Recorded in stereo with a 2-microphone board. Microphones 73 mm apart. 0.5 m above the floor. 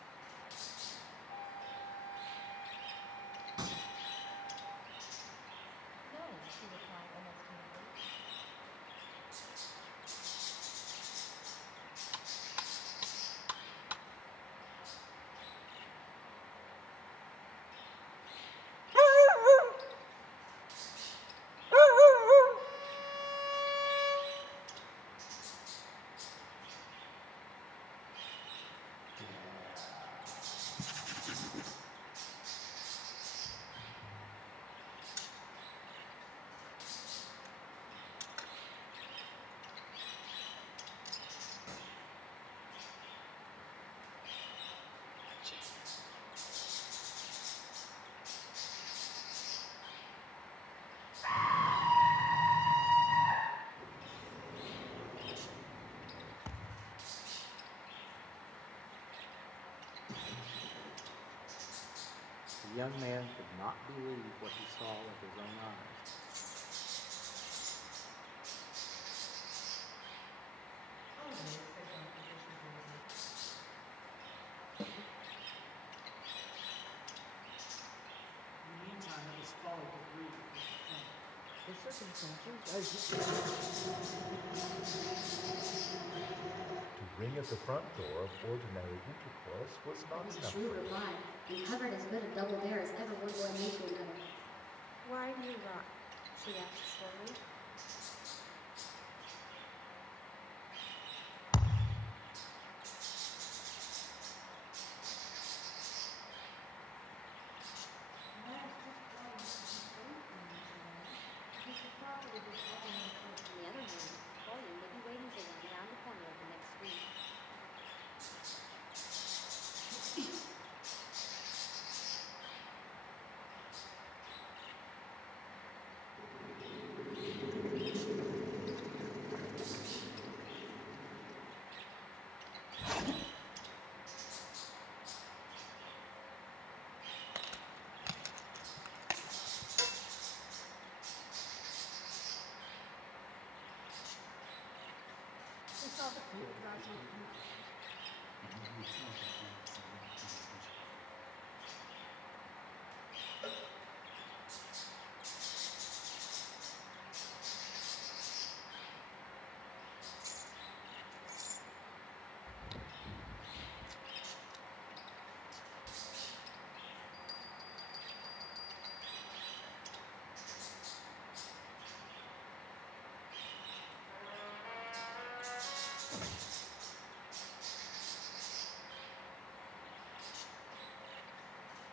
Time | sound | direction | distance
1.3 | a flute | 85° right | 5.5 m
3.6 | a gunshot | 75° right (ahead or behind) | 1.1 m
6.0 | a woman speaking | 15° right (ahead or behind) | 2.5 m
12.1 | cutlery clinking | 25° right (ahead or behind) | 1.0 m
18.9 | a dog barking | 55° right (ahead or behind) | 0.6 m
22.6 | a violin | 80° right | 2 m
29.2 | whispering | 45° right (ahead or behind) | 3 m
30.8 | writing | 5° left (ahead or behind) | 1.8 m
33.5 | footsteps | 70° right (ahead or behind) | 3 m
35.2 | a pop | 45° right (ahead or behind) | 3 m
41.7 | a gunshot | 45° right (ahead or behind) | 3 m
45.4 | whispering | 5° right (ahead or behind) | 1.7 m
51.2 | a scream | 20° left (ahead or behind) | 3 m
53.8 | a sliding door | 35° right (ahead or behind) | 4.5 m
56.5 | a thud | 50° right (ahead or behind) | 3.5 m
60.1 | a splash | 65° right (ahead or behind) | 6.5 m
62.6 | a man speaking | 50° right (ahead or behind) | 1.4 m
66.2 | keys jangling | 65° right (ahead or behind) | 2.5 m
71.2 | a woman speaking | 10° left (ahead or behind) | 9 m
74.8 | a snare drum | 10° right (ahead or behind) | 3.5 m
78.6 | a man speaking | 5° right (ahead or behind) | 6.5 m
81.7 | a man speaking | 45° right (ahead or behind) | 1.5 m
83.1 | a drill | 85° right | 8.5 m
87.0 | a man speaking | 10° right (ahead or behind) | 1.8 m
90.1 | a woman speaking | 10° right (ahead or behind) | 6.5 m
95.0 | a woman speaking | 35° left (ahead or behind) | 1.6 m
101.5 | a thud | 70° left (ahead or behind) | 1.0 m
108.3 | a woman speaking | 70° right (ahead or behind) | 7.5 m
113.5 | a woman speaking | 15° left (ahead or behind) | 1.6 m
119.9 | a sneeze | 15° right (ahead or behind) | 7 m
126.2 | boiling | 55° right (ahead or behind) | 2.5 m
132.8 | a zipper | 5° right (ahead or behind) | 1.3 m
137.3 | crumpling | 40° right (ahead or behind) | 1.7 m
139.8 | dishes clattering | 40° right (ahead or behind) | 0.6 m
145.8 | a woman speaking | 70° right (ahead or behind) | 3 m
148.4 | a man speaking | 15° right (ahead or behind) | 4 m
153.4 | a cowbell | 15° right (ahead or behind) | 2.5 m
160.2 | keys jangling | 55° right (ahead or behind) | 1.3 m
162.5 | chewing | 10° right (ahead or behind) | 1.8 m
167.1 | a bell | 65° right (ahead or behind) | 8 m
174.1 | a trumpet | 10° left (ahead or behind) | 8 m
176.1 | a whoosh | 40° right (ahead or behind) | 1.8 m